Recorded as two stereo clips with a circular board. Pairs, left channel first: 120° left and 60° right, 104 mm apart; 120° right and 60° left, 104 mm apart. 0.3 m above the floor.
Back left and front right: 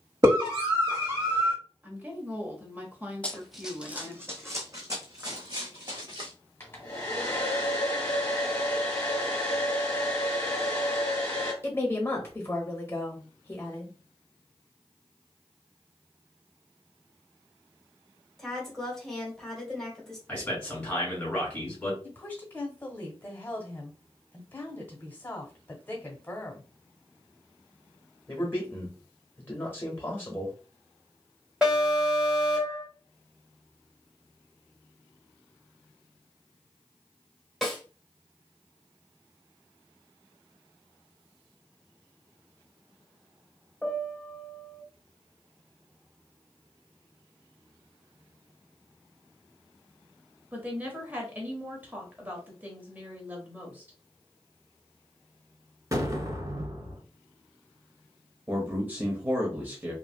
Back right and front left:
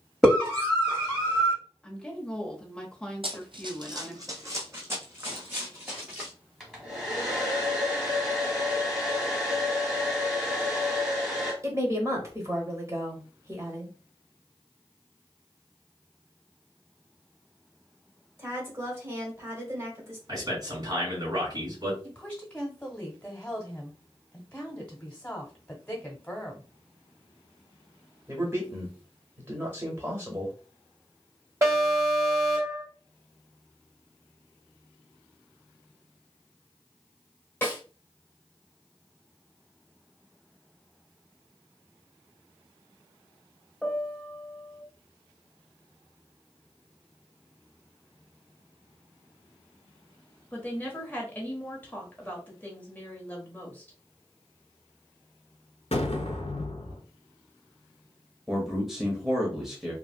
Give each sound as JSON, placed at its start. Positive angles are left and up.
{"t": 0.2, "sound": "a scream", "azimuth_deg": -25, "distance_m": 2.0}
{"t": 1.8, "sound": "a woman speaking", "azimuth_deg": -55, "distance_m": 0.8}
{"t": 3.2, "sound": "running footsteps", "azimuth_deg": 45, "distance_m": 0.6}
{"t": 6.6, "sound": "a hair dryer", "azimuth_deg": 150, "distance_m": 1.4}
{"t": 11.6, "sound": "a woman speaking", "azimuth_deg": 80, "distance_m": 1.0}
{"t": 18.4, "sound": "a woman speaking", "azimuth_deg": 40, "distance_m": 1.3}
{"t": 20.3, "sound": "a man speaking", "azimuth_deg": 50, "distance_m": 2.0}
{"t": 22.0, "sound": "a woman speaking", "azimuth_deg": 175, "distance_m": 1.1}
{"t": 28.3, "sound": "a man speaking", "azimuth_deg": 95, "distance_m": 0.9}
{"t": 31.6, "sound": "an alarm", "azimuth_deg": 20, "distance_m": 2.0}
{"t": 37.6, "sound": "a snare drum", "azimuth_deg": -150, "distance_m": 1.1}
{"t": 43.8, "sound": "a piano", "azimuth_deg": 160, "distance_m": 0.7}
{"t": 50.5, "sound": "a woman speaking", "azimuth_deg": -85, "distance_m": 1.0}
{"t": 55.9, "sound": "an explosion", "azimuth_deg": -115, "distance_m": 0.7}
{"t": 58.5, "sound": "a man speaking", "azimuth_deg": -20, "distance_m": 0.9}